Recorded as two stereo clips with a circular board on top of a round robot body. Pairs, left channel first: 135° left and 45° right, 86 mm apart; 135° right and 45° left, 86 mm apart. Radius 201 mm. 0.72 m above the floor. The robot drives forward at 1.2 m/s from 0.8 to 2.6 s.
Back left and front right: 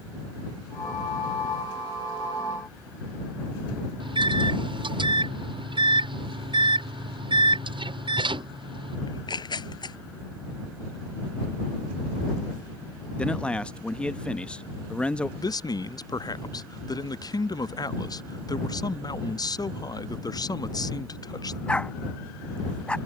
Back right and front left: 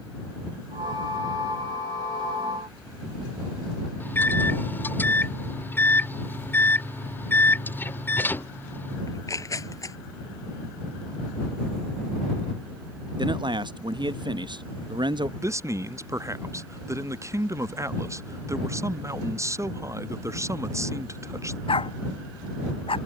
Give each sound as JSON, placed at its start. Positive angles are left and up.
{"t": 4.0, "sound": "a microwave", "azimuth_deg": -65}
{"t": 9.1, "sound": "tearing paper", "azimuth_deg": 175}
{"t": 13.2, "sound": "a man speaking", "azimuth_deg": 60}
{"t": 15.4, "sound": "a man speaking", "azimuth_deg": 100}
{"t": 21.7, "sound": "a dog barking", "azimuth_deg": -145}